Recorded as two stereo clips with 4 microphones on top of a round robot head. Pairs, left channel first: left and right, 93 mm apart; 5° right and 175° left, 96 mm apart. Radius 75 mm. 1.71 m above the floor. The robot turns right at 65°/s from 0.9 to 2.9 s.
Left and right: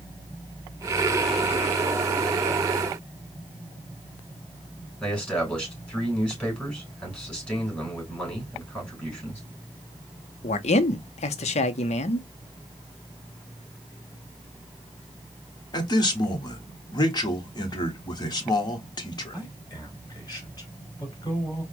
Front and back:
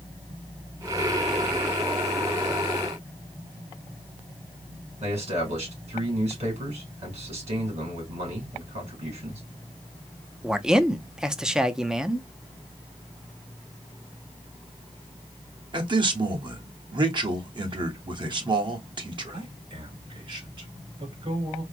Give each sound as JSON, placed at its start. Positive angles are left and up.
{"t": 5.0, "sound": "a man speaking", "azimuth_deg": 165, "distance_m": 3.0}
{"t": 10.4, "sound": "a man speaking", "azimuth_deg": 90, "distance_m": 0.6}
{"t": 15.7, "sound": "a man speaking", "azimuth_deg": 135, "distance_m": 1.3}
{"t": 19.3, "sound": "a man speaking", "azimuth_deg": 140, "distance_m": 3.5}